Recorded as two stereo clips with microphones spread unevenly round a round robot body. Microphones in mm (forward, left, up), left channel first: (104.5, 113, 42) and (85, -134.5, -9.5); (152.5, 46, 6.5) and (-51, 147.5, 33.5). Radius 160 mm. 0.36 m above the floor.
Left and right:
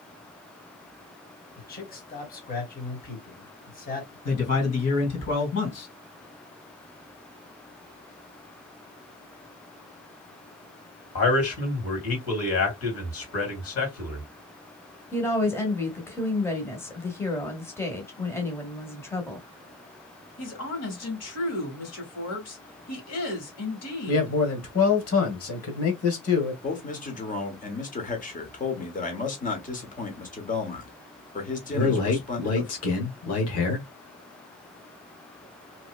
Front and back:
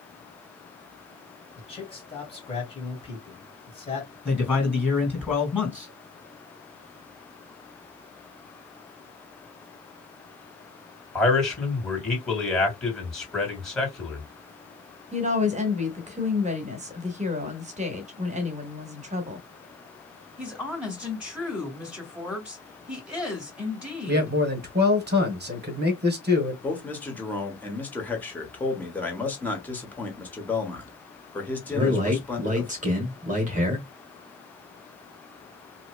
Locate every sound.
1.6 s a man speaking: 30° left, 2.5 m
4.2 s a man speaking: 65° left, 3 m
11.2 s a man speaking: 60° left, 2.5 m
15.1 s a woman speaking: straight behind, 0.9 m
20.4 s a woman speaking: 65° left, 2.5 m
24.1 s a man speaking: 115° left, 1.4 m
26.6 s a man speaking: 35° left, 1.4 m
31.7 s a man speaking: 100° left, 1.4 m